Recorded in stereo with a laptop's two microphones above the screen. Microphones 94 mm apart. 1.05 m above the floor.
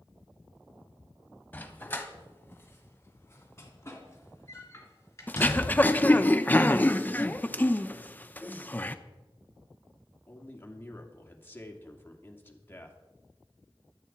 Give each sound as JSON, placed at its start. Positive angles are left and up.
{"t": 1.5, "sound": "a dog barking", "side_deg": 20, "distance_m": 1.6}
{"t": 5.3, "sound": "throat clearing", "side_deg": 20, "distance_m": 0.8}
{"t": 10.3, "sound": "a man speaking", "side_deg": 25, "distance_m": 2.5}